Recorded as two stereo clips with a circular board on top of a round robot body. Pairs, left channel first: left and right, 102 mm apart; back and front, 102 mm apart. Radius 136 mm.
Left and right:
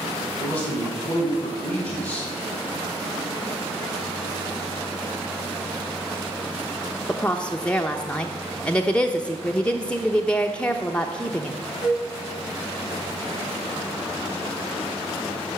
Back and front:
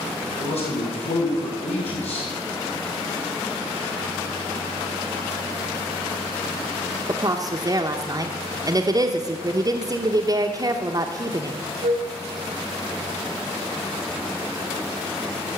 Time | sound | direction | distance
0.4 | a man speaking | 170° left | 5 m
7.1 | a woman speaking | 20° left | 1.0 m
11.8 | a flute | 5° right | 1.4 m